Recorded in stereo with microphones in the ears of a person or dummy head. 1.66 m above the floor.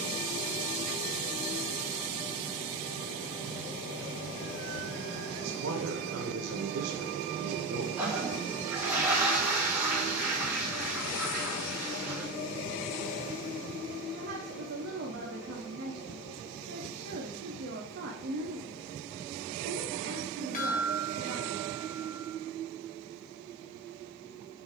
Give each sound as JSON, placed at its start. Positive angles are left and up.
{"t": 5.4, "sound": "a man speaking", "side_deg": -80, "distance_m": 1.1}
{"t": 8.0, "sound": "a toilet flushing", "side_deg": -10, "distance_m": 1.4}
{"t": 14.1, "sound": "a woman speaking", "side_deg": -60, "distance_m": 1.1}
{"t": 20.5, "sound": "a chime", "side_deg": 40, "distance_m": 2.0}